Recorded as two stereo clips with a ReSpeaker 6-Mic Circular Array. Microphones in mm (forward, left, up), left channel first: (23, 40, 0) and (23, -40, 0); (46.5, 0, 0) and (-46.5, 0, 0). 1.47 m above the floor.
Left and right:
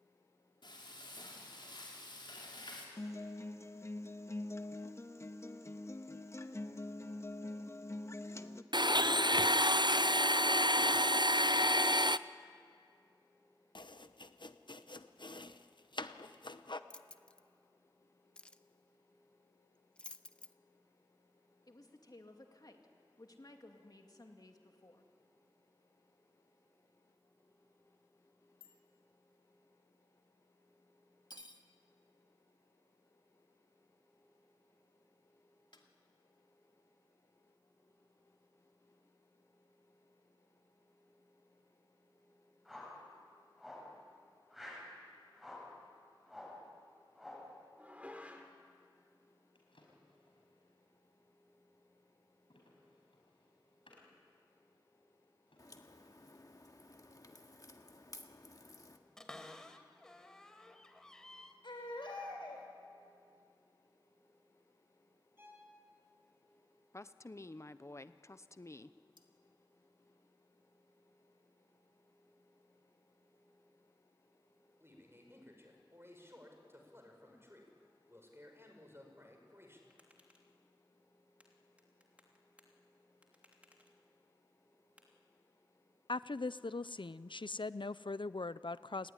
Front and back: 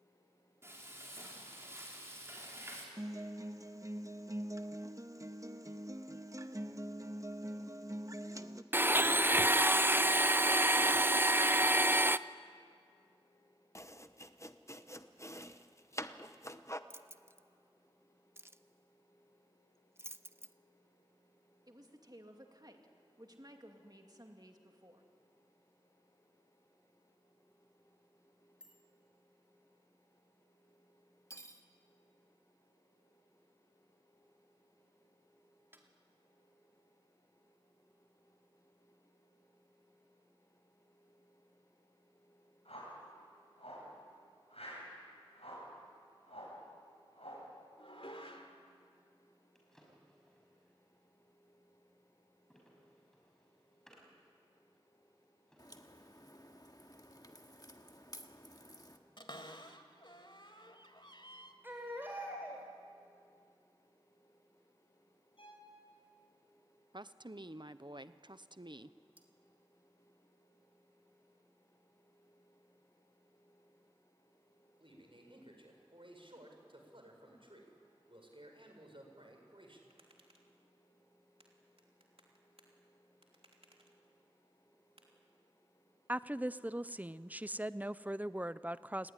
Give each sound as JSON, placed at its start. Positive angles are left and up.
{"t": 0.6, "sound": "frying", "azimuth_deg": 115, "distance_m": 4.5}
{"t": 3.0, "sound": "a guitar", "azimuth_deg": 135, "distance_m": 0.9}
{"t": 8.7, "sound": "a blender", "azimuth_deg": -110, "distance_m": 0.5}
{"t": 13.8, "sound": "chopping", "azimuth_deg": 60, "distance_m": 0.9}
{"t": 16.9, "sound": "keys jangling", "azimuth_deg": 155, "distance_m": 0.7}
{"t": 21.7, "sound": "a woman speaking", "azimuth_deg": 130, "distance_m": 2.5}
{"t": 28.6, "sound": "a bicycle bell", "azimuth_deg": -100, "distance_m": 4.0}
{"t": 31.3, "sound": "cutlery clinking", "azimuth_deg": 60, "distance_m": 1.5}
{"t": 35.7, "sound": "a snare drum", "azimuth_deg": 115, "distance_m": 2.5}
{"t": 42.6, "sound": "a whoosh", "azimuth_deg": 0, "distance_m": 9.0}
{"t": 47.8, "sound": "dishes clattering", "azimuth_deg": -15, "distance_m": 3.0}
{"t": 49.5, "sound": "a drawer", "azimuth_deg": 85, "distance_m": 6.0}
{"t": 55.6, "sound": "a crack", "azimuth_deg": 45, "distance_m": 1.7}
{"t": 59.2, "sound": "a cupboard door", "azimuth_deg": 10, "distance_m": 1.8}
{"t": 61.6, "sound": "a baby crying", "azimuth_deg": 110, "distance_m": 4.5}
{"t": 65.4, "sound": "a violin", "azimuth_deg": -25, "distance_m": 6.5}
{"t": 66.9, "sound": "a woman speaking", "azimuth_deg": 145, "distance_m": 0.8}
{"t": 69.2, "sound": "cutlery clinking", "azimuth_deg": -105, "distance_m": 2.0}
{"t": 74.8, "sound": "a man speaking", "azimuth_deg": -150, "distance_m": 5.0}
{"t": 79.9, "sound": "tapping", "azimuth_deg": -165, "distance_m": 3.0}
{"t": 86.1, "sound": "a woman speaking", "azimuth_deg": 105, "distance_m": 0.5}